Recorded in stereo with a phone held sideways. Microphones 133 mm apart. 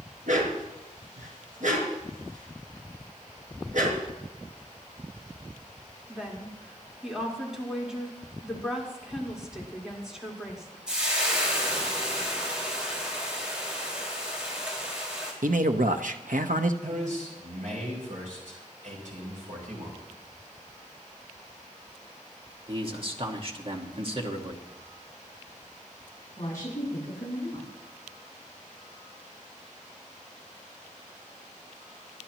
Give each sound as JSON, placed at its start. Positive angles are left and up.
{"t": 0.3, "sound": "a dog barking", "side_deg": -70, "distance_m": 3.5}
{"t": 6.1, "sound": "a woman speaking", "side_deg": -5, "distance_m": 4.0}
{"t": 10.9, "sound": "frying", "side_deg": -5, "distance_m": 5.0}
{"t": 15.4, "sound": "a man speaking", "side_deg": -80, "distance_m": 1.0}
{"t": 16.8, "sound": "a man speaking", "side_deg": -70, "distance_m": 7.5}
{"t": 22.7, "sound": "a man speaking", "side_deg": -40, "distance_m": 1.9}
{"t": 26.4, "sound": "a woman speaking", "side_deg": 25, "distance_m": 9.5}